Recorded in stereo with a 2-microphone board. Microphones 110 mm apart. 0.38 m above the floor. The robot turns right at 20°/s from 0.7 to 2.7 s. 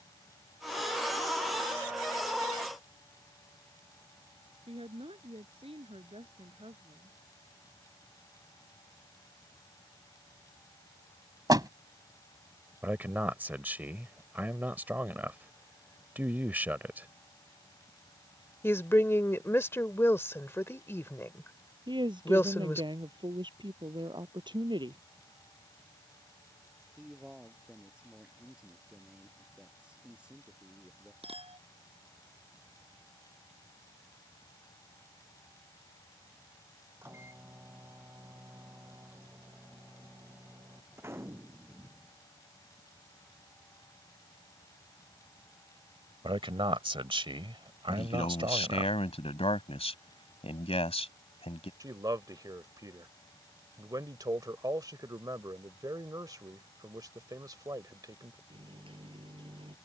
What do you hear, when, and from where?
4.7 s a woman speaking: 60° right (ahead or behind)
11.5 s a door slam: 35° right (ahead or behind)
12.8 s a man speaking: 15° right (ahead or behind)
18.6 s a woman speaking: 20° left (ahead or behind)
21.9 s a woman speaking: 45° right (ahead or behind)
27.0 s a man speaking: 10° right (ahead or behind)
31.2 s a clink: 60° right (ahead or behind)
37.0 s a microwave: 25° right (ahead or behind)
40.9 s a gunshot: 20° right (ahead or behind)
46.2 s a man speaking: 50° right (ahead or behind)
47.9 s a man speaking: 65° left (ahead or behind)
51.8 s a man speaking: 35° right (ahead or behind)
58.5 s a microwave: 50° right (ahead or behind)